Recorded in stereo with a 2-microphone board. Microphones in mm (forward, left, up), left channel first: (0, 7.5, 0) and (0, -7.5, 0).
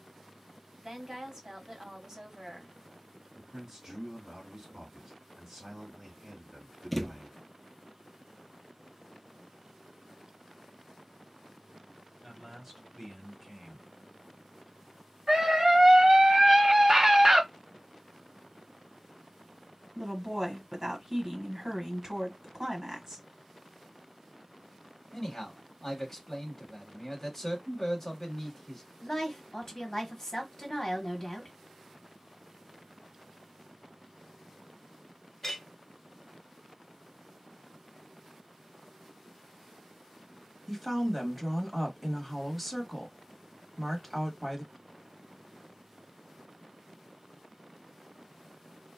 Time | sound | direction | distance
0.8 | a woman speaking | 35° right (ahead or behind) | 1.2 m
3.4 | a man speaking | 30° right (ahead or behind) | 1.5 m
6.9 | a thud | 10° left (ahead or behind) | 0.6 m
12.2 | a man speaking | 25° right (ahead or behind) | 1.1 m
15.3 | a scream | 20° right (ahead or behind) | 1.1 m
19.9 | a woman speaking | 30° right (ahead or behind) | 1.2 m
25.1 | a man speaking | 15° left (ahead or behind) | 1.2 m
29.0 | a woman speaking | 30° left (ahead or behind) | 1.7 m
35.4 | a clink | 20° left (ahead or behind) | 0.7 m
40.7 | a woman speaking | centre (ahead or behind) | 1.0 m